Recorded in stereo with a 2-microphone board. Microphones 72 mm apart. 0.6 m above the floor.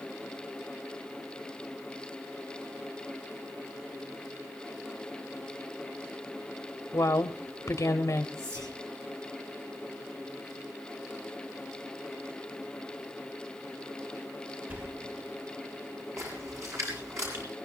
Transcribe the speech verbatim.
Well, began Max.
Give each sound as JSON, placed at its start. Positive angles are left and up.
{"t": 6.9, "sound": "a woman speaking", "side_deg": 45, "distance_m": 1.1}
{"t": 8.3, "sound": "whispering", "side_deg": -45, "distance_m": 3.0}
{"t": 14.7, "sound": "a sliding door", "side_deg": -30, "distance_m": 5.5}
{"t": 16.2, "sound": "a splash", "side_deg": -45, "distance_m": 7.0}